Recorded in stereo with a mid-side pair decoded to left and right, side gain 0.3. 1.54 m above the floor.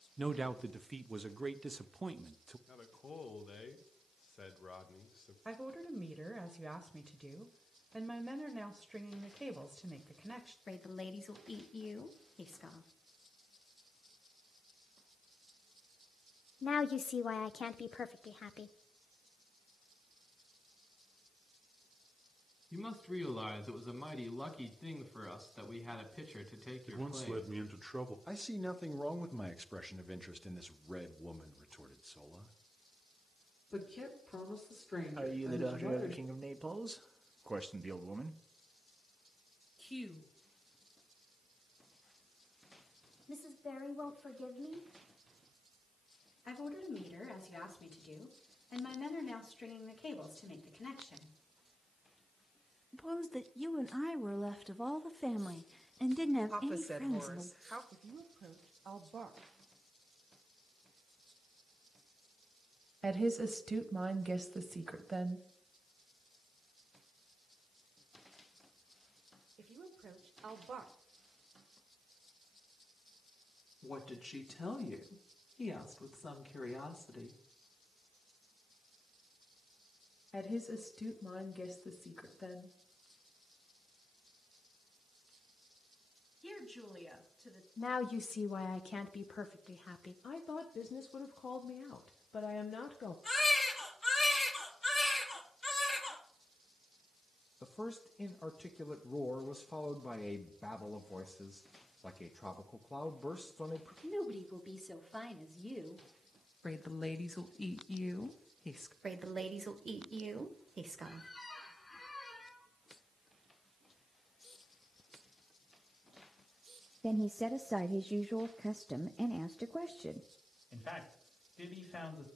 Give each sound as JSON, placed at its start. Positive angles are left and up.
{"t": 0.2, "sound": "a man speaking", "azimuth_deg": -30, "distance_m": 0.5}
{"t": 2.7, "sound": "a man speaking", "azimuth_deg": 60, "distance_m": 1.2}
{"t": 5.5, "sound": "a woman speaking", "azimuth_deg": -15, "distance_m": 1.1}
{"t": 10.7, "sound": "a woman speaking", "azimuth_deg": 55, "distance_m": 1.0}
{"t": 16.6, "sound": "a woman speaking", "azimuth_deg": 70, "distance_m": 0.5}
{"t": 22.7, "sound": "a man speaking", "azimuth_deg": 20, "distance_m": 1.9}
{"t": 26.9, "sound": "a man speaking", "azimuth_deg": -15, "distance_m": 0.9}
{"t": 28.3, "sound": "a man speaking", "azimuth_deg": 5, "distance_m": 0.9}
{"t": 33.7, "sound": "a woman speaking", "azimuth_deg": 50, "distance_m": 2.0}
{"t": 35.2, "sound": "a man speaking", "azimuth_deg": -25, "distance_m": 0.6}
{"t": 39.8, "sound": "a woman speaking", "azimuth_deg": 20, "distance_m": 1.7}
{"t": 43.3, "sound": "a woman speaking", "azimuth_deg": 60, "distance_m": 1.7}
{"t": 46.5, "sound": "a woman speaking", "azimuth_deg": 65, "distance_m": 2.0}
{"t": 52.9, "sound": "a woman speaking", "azimuth_deg": 5, "distance_m": 0.7}
{"t": 56.5, "sound": "a woman speaking", "azimuth_deg": -20, "distance_m": 1.0}
{"t": 57.9, "sound": "a woman speaking", "azimuth_deg": -65, "distance_m": 0.7}
{"t": 63.0, "sound": "a woman speaking", "azimuth_deg": -35, "distance_m": 1.1}
{"t": 69.6, "sound": "a woman speaking", "azimuth_deg": -65, "distance_m": 1.0}
{"t": 73.8, "sound": "a woman speaking", "azimuth_deg": 60, "distance_m": 1.7}
{"t": 80.3, "sound": "a woman speaking", "azimuth_deg": 50, "distance_m": 1.6}
{"t": 86.4, "sound": "a woman speaking", "azimuth_deg": 25, "distance_m": 2.0}
{"t": 87.8, "sound": "a woman speaking", "azimuth_deg": 60, "distance_m": 0.9}
{"t": 90.2, "sound": "a woman speaking", "azimuth_deg": 65, "distance_m": 0.7}
{"t": 93.2, "sound": "a baby crying", "azimuth_deg": 50, "distance_m": 1.9}
{"t": 97.6, "sound": "a man speaking", "azimuth_deg": 30, "distance_m": 0.8}
{"t": 104.0, "sound": "a woman speaking", "azimuth_deg": 15, "distance_m": 1.1}
{"t": 106.6, "sound": "a woman speaking", "azimuth_deg": 35, "distance_m": 0.7}
{"t": 109.0, "sound": "a woman speaking", "azimuth_deg": -50, "distance_m": 1.0}
{"t": 111.0, "sound": "a squeak", "azimuth_deg": 45, "distance_m": 2.0}
{"t": 117.0, "sound": "a woman speaking", "azimuth_deg": -5, "distance_m": 0.5}
{"t": 120.7, "sound": "a man speaking", "azimuth_deg": 55, "distance_m": 2.5}